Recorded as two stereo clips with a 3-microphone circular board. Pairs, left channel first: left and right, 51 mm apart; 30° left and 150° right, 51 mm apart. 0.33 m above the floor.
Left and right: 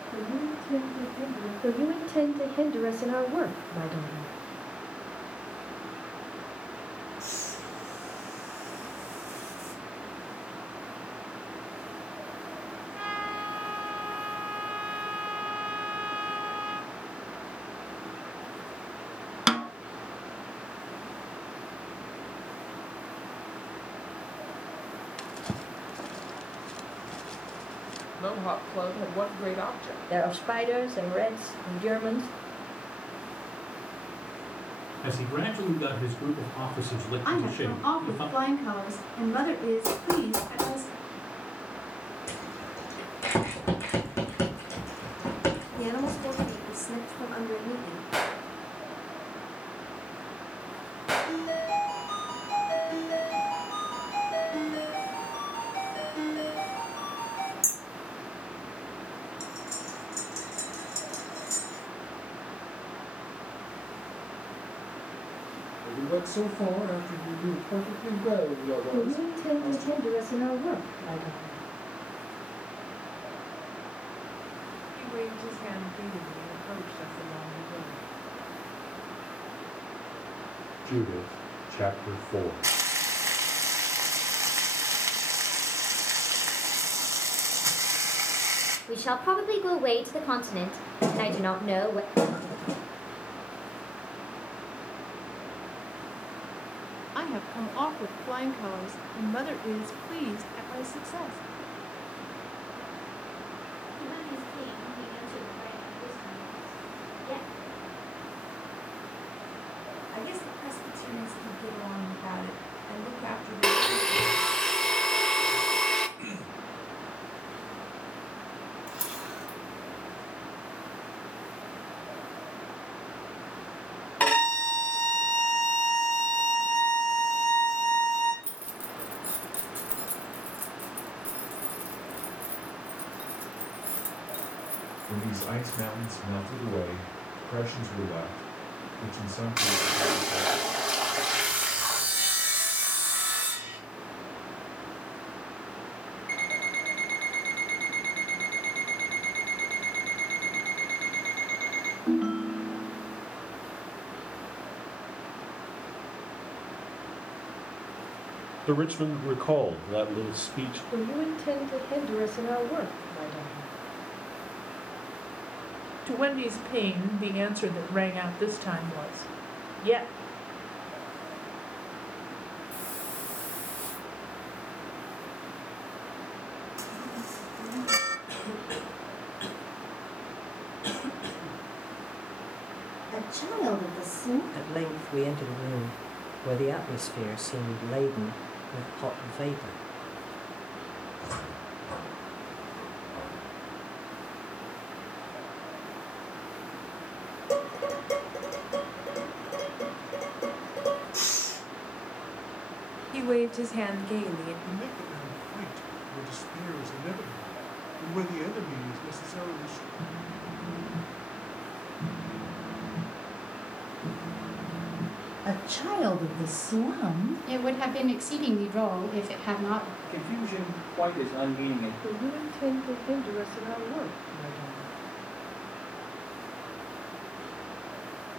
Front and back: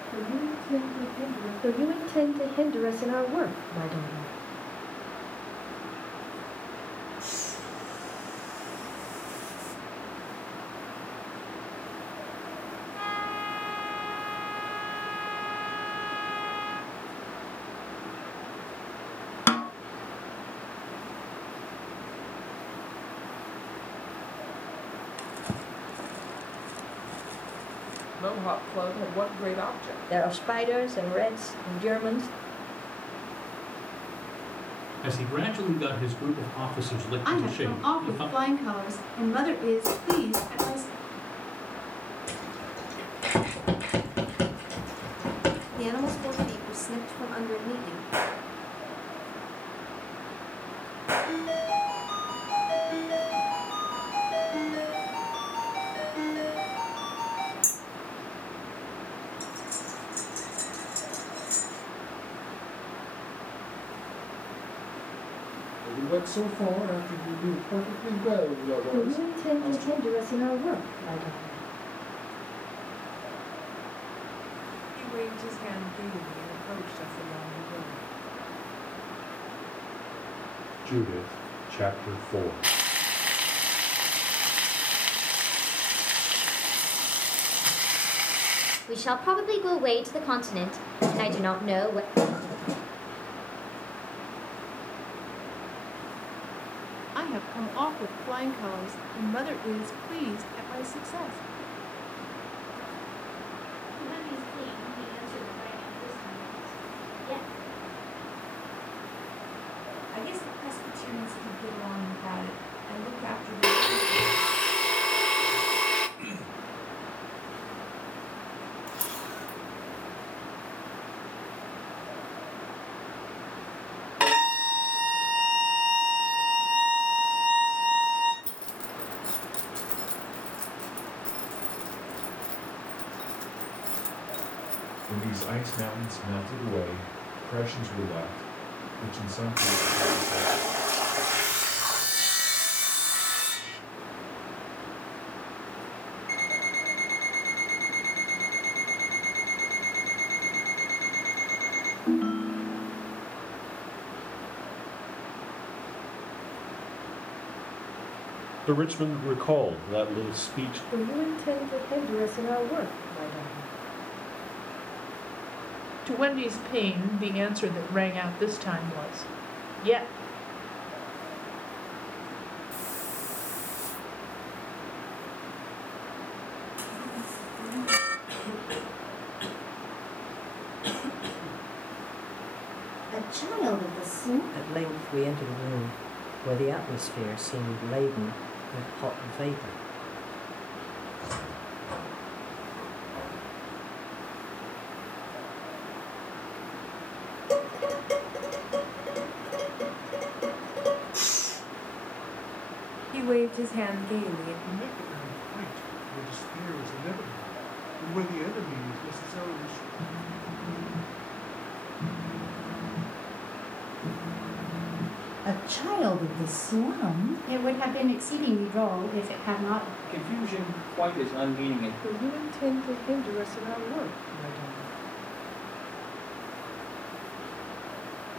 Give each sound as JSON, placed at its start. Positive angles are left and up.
{"t": 0.1, "sound": "a woman speaking", "azimuth_deg": 85, "distance_m": 3.0}
{"t": 1.6, "sound": "a woman speaking", "azimuth_deg": -110, "distance_m": 1.1}
{"t": 7.2, "sound": "breathing", "azimuth_deg": 75, "distance_m": 5.5}
{"t": 12.9, "sound": "a trumpet", "azimuth_deg": -25, "distance_m": 1.6}
{"t": 19.5, "sound": "a snare drum", "azimuth_deg": -10, "distance_m": 0.5}
{"t": 25.2, "sound": "a drawer", "azimuth_deg": 165, "distance_m": 0.5}
{"t": 28.1, "sound": "a woman speaking", "azimuth_deg": 45, "distance_m": 1.2}
{"t": 30.1, "sound": "a woman speaking", "azimuth_deg": -40, "distance_m": 1.1}
{"t": 35.0, "sound": "a man speaking", "azimuth_deg": 125, "distance_m": 3.0}
{"t": 37.2, "sound": "a woman speaking", "azimuth_deg": 115, "distance_m": 4.0}
{"t": 39.8, "sound": "running footsteps", "azimuth_deg": -125, "distance_m": 1.8}
{"t": 42.3, "sound": "a rattle", "azimuth_deg": 65, "distance_m": 4.0}
{"t": 45.8, "sound": "a woman speaking", "azimuth_deg": 105, "distance_m": 1.6}
{"t": 48.1, "sound": "a gunshot", "azimuth_deg": -175, "distance_m": 1.0}
{"t": 51.3, "sound": "a ringtone", "azimuth_deg": 100, "distance_m": 4.0}
{"t": 57.6, "sound": "hammering", "azimuth_deg": 70, "distance_m": 5.0}
{"t": 59.4, "sound": "cutlery clinking", "azimuth_deg": 75, "distance_m": 3.0}
{"t": 65.8, "sound": "a man speaking", "azimuth_deg": 75, "distance_m": 5.0}
{"t": 68.9, "sound": "a woman speaking", "azimuth_deg": 75, "distance_m": 4.5}
{"t": 75.0, "sound": "a woman speaking", "azimuth_deg": -45, "distance_m": 1.6}
{"t": 80.8, "sound": "a man speaking", "azimuth_deg": 85, "distance_m": 5.0}
{"t": 82.6, "sound": "frying", "azimuth_deg": -90, "distance_m": 1.0}
{"t": 88.9, "sound": "a woman speaking", "azimuth_deg": 90, "distance_m": 0.9}
{"t": 91.0, "sound": "a thud", "azimuth_deg": 55, "distance_m": 2.5}
{"t": 97.2, "sound": "a woman speaking", "azimuth_deg": 150, "distance_m": 0.9}
{"t": 104.0, "sound": "a woman speaking", "azimuth_deg": 135, "distance_m": 2.5}
{"t": 110.1, "sound": "a woman speaking", "azimuth_deg": 60, "distance_m": 5.0}
{"t": 113.6, "sound": "a blender", "azimuth_deg": 40, "distance_m": 0.8}
{"t": 116.2, "sound": "throat clearing", "azimuth_deg": -100, "distance_m": 1.6}
{"t": 118.9, "sound": "a camera shutter", "azimuth_deg": -30, "distance_m": 2.5}
{"t": 124.2, "sound": "a violin", "azimuth_deg": 145, "distance_m": 2.5}
{"t": 128.4, "sound": "keys jangling", "azimuth_deg": -45, "distance_m": 1.2}
{"t": 135.1, "sound": "a man speaking", "azimuth_deg": 80, "distance_m": 5.5}
{"t": 139.6, "sound": "a splash", "azimuth_deg": -160, "distance_m": 2.0}
{"t": 141.4, "sound": "sawing", "azimuth_deg": -100, "distance_m": 1.4}
{"t": 146.3, "sound": "an alarm clock", "azimuth_deg": 30, "distance_m": 2.0}
{"t": 152.1, "sound": "a ringtone", "azimuth_deg": -25, "distance_m": 0.7}
{"t": 158.7, "sound": "a man speaking", "azimuth_deg": -115, "distance_m": 1.1}
{"t": 160.9, "sound": "a woman speaking", "azimuth_deg": 30, "distance_m": 1.2}
{"t": 166.1, "sound": "a woman speaking", "azimuth_deg": -95, "distance_m": 1.0}
{"t": 172.7, "sound": "a hiss", "azimuth_deg": 30, "distance_m": 3.0}
{"t": 176.8, "sound": "a chime", "azimuth_deg": -100, "distance_m": 0.6}
{"t": 178.3, "sound": "a cough", "azimuth_deg": 70, "distance_m": 2.5}
{"t": 183.1, "sound": "a woman speaking", "azimuth_deg": 75, "distance_m": 5.0}
{"t": 184.5, "sound": "a man speaking", "azimuth_deg": 155, "distance_m": 1.0}
{"t": 191.2, "sound": "a cupboard door", "azimuth_deg": 100, "distance_m": 5.5}
{"t": 197.5, "sound": "dishes clattering", "azimuth_deg": 100, "distance_m": 5.5}
{"t": 201.1, "sound": "breathing", "azimuth_deg": 75, "distance_m": 4.0}
{"t": 203.1, "sound": "a woman speaking", "azimuth_deg": -175, "distance_m": 1.1}
{"t": 204.7, "sound": "a man speaking", "azimuth_deg": 20, "distance_m": 1.1}
{"t": 210.0, "sound": "a phone buzzing", "azimuth_deg": -50, "distance_m": 1.4}
{"t": 215.4, "sound": "a woman speaking", "azimuth_deg": -115, "distance_m": 1.3}
{"t": 217.5, "sound": "a woman speaking", "azimuth_deg": -170, "distance_m": 1.7}
{"t": 220.0, "sound": "a man speaking", "azimuth_deg": 70, "distance_m": 5.5}
{"t": 222.0, "sound": "a woman speaking", "azimuth_deg": -70, "distance_m": 1.0}